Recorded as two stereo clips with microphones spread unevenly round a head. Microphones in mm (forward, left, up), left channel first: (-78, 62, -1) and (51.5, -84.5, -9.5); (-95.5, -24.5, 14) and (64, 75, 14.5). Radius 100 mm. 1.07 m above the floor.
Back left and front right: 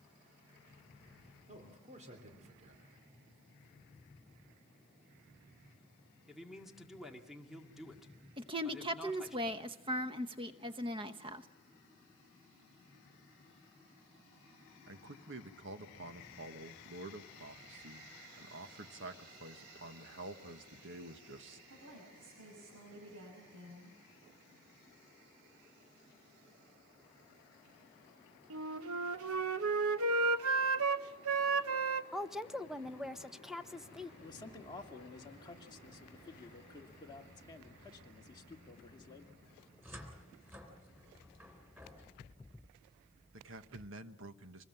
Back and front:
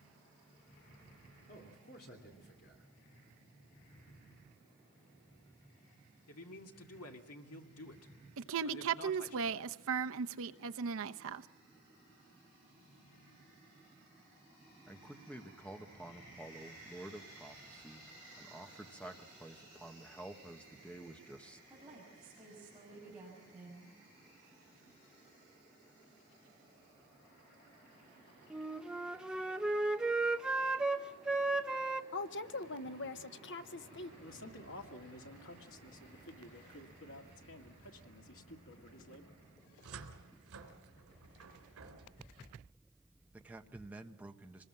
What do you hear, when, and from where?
1.5 s a man speaking: 105° right, 3.5 m
6.3 s a man speaking: 135° right, 2 m
8.4 s a woman speaking: 15° left, 0.9 m
14.9 s a man speaking: 65° right, 1.5 m
21.7 s a woman speaking: 55° right, 6.5 m
28.5 s a flute: 55° right, 0.9 m
32.1 s a woman speaking: 135° right, 1.0 m
34.2 s a man speaking: 160° right, 2 m
39.8 s a cupboard door: 30° left, 3 m
43.3 s a man speaking: 50° right, 1.3 m